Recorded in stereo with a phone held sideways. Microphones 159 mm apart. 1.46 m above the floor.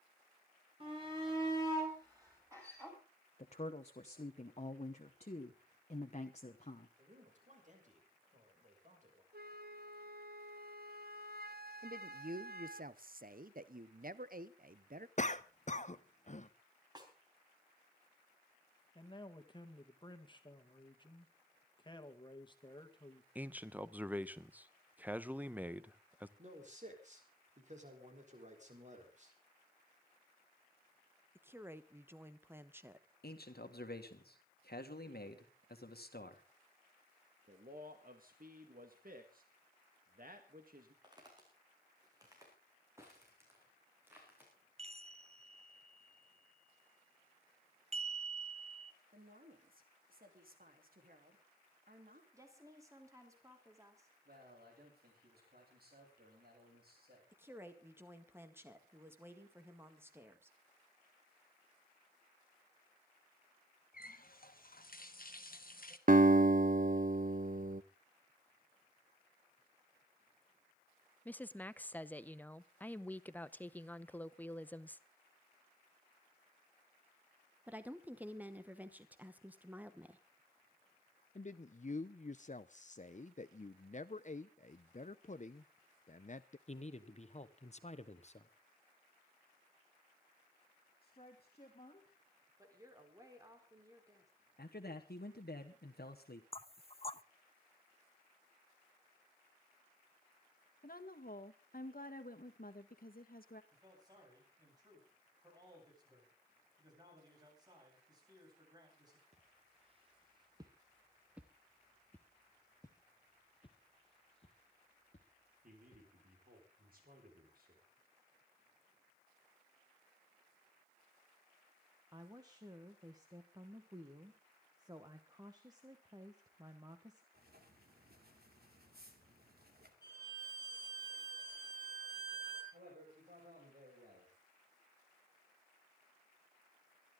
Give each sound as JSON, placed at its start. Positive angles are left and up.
{"t": 0.8, "sound": "a shout", "side_deg": -35, "distance_m": 6.5}
{"t": 3.4, "sound": "a woman speaking", "side_deg": 45, "distance_m": 1.0}
{"t": 7.0, "sound": "a man speaking", "side_deg": -50, "distance_m": 6.5}
{"t": 9.3, "sound": "a flute", "side_deg": -75, "distance_m": 1.0}
{"t": 11.8, "sound": "a man speaking", "side_deg": -60, "distance_m": 0.6}
{"t": 15.2, "sound": "a cough", "side_deg": 50, "distance_m": 0.9}
{"t": 16.9, "sound": "a snare drum", "side_deg": -25, "distance_m": 3.5}
{"t": 18.9, "sound": "a man speaking", "side_deg": 30, "distance_m": 1.7}
{"t": 23.4, "sound": "a man speaking", "side_deg": -10, "distance_m": 0.8}
{"t": 26.4, "sound": "a man speaking", "side_deg": -50, "distance_m": 4.0}
{"t": 31.4, "sound": "a woman speaking", "side_deg": -15, "distance_m": 0.9}
{"t": 33.2, "sound": "a man speaking", "side_deg": 80, "distance_m": 1.8}
{"t": 37.5, "sound": "a man speaking", "side_deg": -65, "distance_m": 1.8}
{"t": 41.0, "sound": "footsteps", "side_deg": -25, "distance_m": 5.0}
{"t": 44.8, "sound": "a chime", "side_deg": -40, "distance_m": 0.9}
{"t": 49.1, "sound": "a woman speaking", "side_deg": -65, "distance_m": 3.5}
{"t": 52.3, "sound": "a woman speaking", "side_deg": -20, "distance_m": 3.0}
{"t": 54.2, "sound": "a man speaking", "side_deg": -75, "distance_m": 9.0}
{"t": 57.3, "sound": "a woman speaking", "side_deg": -15, "distance_m": 2.0}
{"t": 63.9, "sound": "a running tap", "side_deg": 65, "distance_m": 1.3}
{"t": 66.1, "sound": "a guitar", "side_deg": -60, "distance_m": 0.6}
{"t": 71.2, "sound": "a woman speaking", "side_deg": 10, "distance_m": 0.6}
{"t": 77.7, "sound": "a woman speaking", "side_deg": -10, "distance_m": 0.9}
{"t": 81.3, "sound": "a man speaking", "side_deg": 50, "distance_m": 0.5}
{"t": 86.7, "sound": "a man speaking", "side_deg": 45, "distance_m": 1.2}
{"t": 91.0, "sound": "a woman speaking", "side_deg": 40, "distance_m": 2.5}
{"t": 92.6, "sound": "a woman speaking", "side_deg": -20, "distance_m": 4.0}
{"t": 94.6, "sound": "a man speaking", "side_deg": 80, "distance_m": 1.3}
{"t": 96.5, "sound": "knocking", "side_deg": 40, "distance_m": 0.5}
{"t": 100.8, "sound": "a woman speaking", "side_deg": 65, "distance_m": 1.5}
{"t": 103.7, "sound": "a man speaking", "side_deg": -25, "distance_m": 9.5}
{"t": 109.3, "sound": "footsteps", "side_deg": -45, "distance_m": 2.0}
{"t": 115.6, "sound": "a man speaking", "side_deg": -65, "distance_m": 4.5}
{"t": 122.1, "sound": "a woman speaking", "side_deg": -25, "distance_m": 1.4}
{"t": 127.3, "sound": "writing", "side_deg": -75, "distance_m": 2.5}
{"t": 130.0, "sound": "a violin", "side_deg": -80, "distance_m": 8.5}
{"t": 132.7, "sound": "a man speaking", "side_deg": -70, "distance_m": 7.0}